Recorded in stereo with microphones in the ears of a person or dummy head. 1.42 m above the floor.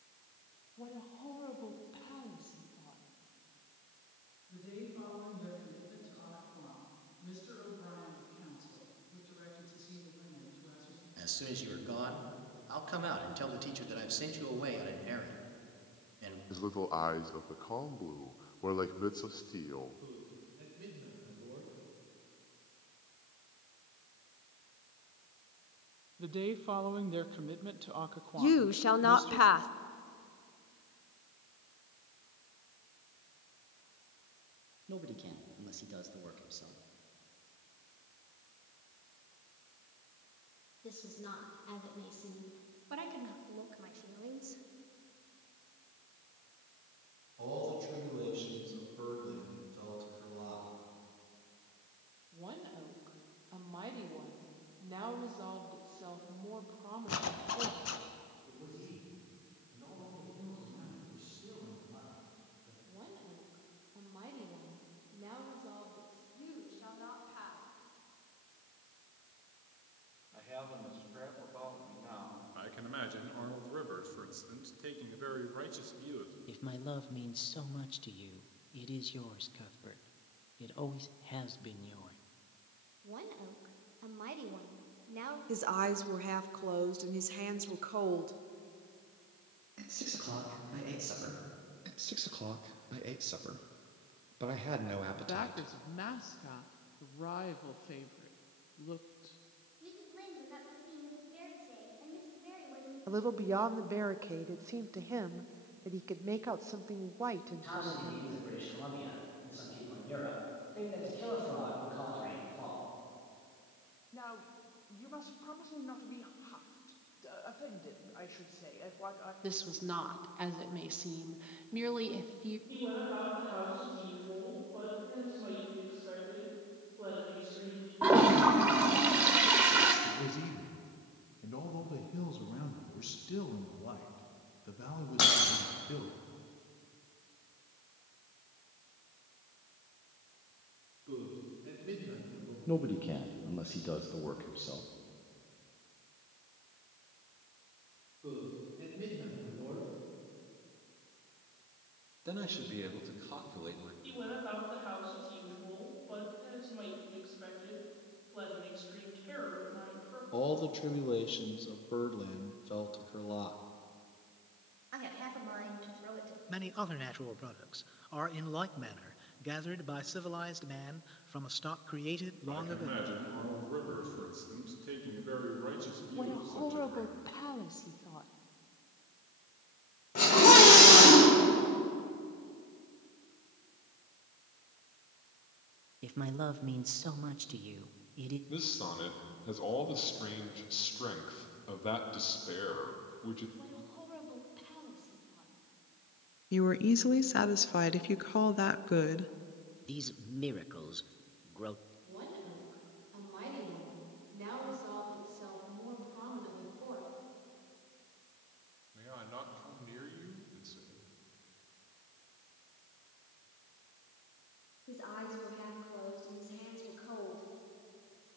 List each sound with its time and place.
0.8 s a woman speaking: 25° left (ahead or behind), 1.9 m
4.5 s a woman speaking: 85° left, 7.5 m
11.2 s a man speaking: 75° right (ahead or behind), 2.5 m
16.5 s a man speaking: 20° left (ahead or behind), 0.7 m
20.0 s a man speaking: 65° right (ahead or behind), 4.5 m
26.2 s a woman speaking: 35° right (ahead or behind), 0.6 m
28.4 s a woman speaking: 80° left, 0.7 m
34.9 s a man speaking: 60° right (ahead or behind), 1.4 m
40.8 s a woman speaking: 40° left (ahead or behind), 2.5 m
42.9 s a woman speaking: 80° right, 2 m
47.4 s a man speaking: 75° right (ahead or behind), 7.5 m
52.3 s a woman speaking: 30° right (ahead or behind), 2 m
57.1 s a zipper: 80° left, 1.3 m
58.5 s a man speaking: 25° right (ahead or behind), 5.5 m
62.9 s a woman speaking: 25° right (ahead or behind), 2 m
66.3 s a woman speaking: 85° left, 3.5 m
70.3 s a man speaking: 5° right (ahead or behind), 3.5 m
72.5 s a man speaking: 80° right, 2.0 m
76.5 s a man speaking: 35° left (ahead or behind), 0.7 m
83.0 s a woman speaking: 60° right (ahead or behind), 1.4 m
85.5 s a woman speaking: 55° right (ahead or behind), 0.9 m
89.8 s a man speaking: 60° right (ahead or behind), 2 m
91.8 s a man speaking: 30° right (ahead or behind), 0.8 m
95.2 s a woman speaking: 45° left (ahead or behind), 0.7 m
99.8 s a woman speaking: 5° right (ahead or behind), 4 m
103.1 s a woman speaking: 20° right (ahead or behind), 0.7 m
107.6 s a man speaking: 10° left (ahead or behind), 8 m
114.1 s a woman speaking: 15° left (ahead or behind), 2.0 m
119.4 s a woman speaking: 5° right (ahead or behind), 1.2 m
122.7 s a woman speaking: 20° right (ahead or behind), 6 m
128.0 s a toilet flushing: 5° right (ahead or behind), 1.7 m
130.0 s a man speaking: 65° left (ahead or behind), 1.3 m
135.2 s breaking glass: 75° left (ahead or behind), 6 m
141.1 s a man speaking: 85° right, 4 m
142.7 s a man speaking: 10° left (ahead or behind), 1.3 m
148.2 s a man speaking: 25° right (ahead or behind), 5 m
152.2 s a man speaking: 15° right (ahead or behind), 2.5 m
154.0 s a woman speaking: 5° right (ahead or behind), 9.5 m
160.3 s a man speaking: 35° left (ahead or behind), 1.0 m
164.9 s a woman speaking: 65° right (ahead or behind), 3 m
166.5 s a man speaking: centre (ahead or behind), 0.5 m
172.5 s a man speaking: 60° right (ahead or behind), 2.5 m
176.2 s a woman speaking: 20° left (ahead or behind), 1.0 m
180.2 s a scream: 50° left (ahead or behind), 6 m
186.0 s a man speaking: 50° right (ahead or behind), 0.6 m
188.5 s a man speaking: 35° left (ahead or behind), 1.7 m
193.6 s a woman speaking: 5° left (ahead or behind), 4.5 m
196.5 s a woman speaking: 55° left (ahead or behind), 0.6 m
199.8 s a man speaking: 5° left (ahead or behind), 0.6 m
202.0 s a woman speaking: 70° right (ahead or behind), 6 m
208.9 s a man speaking: 20° right (ahead or behind), 2.5 m
214.9 s a woman speaking: 85° left, 2.5 m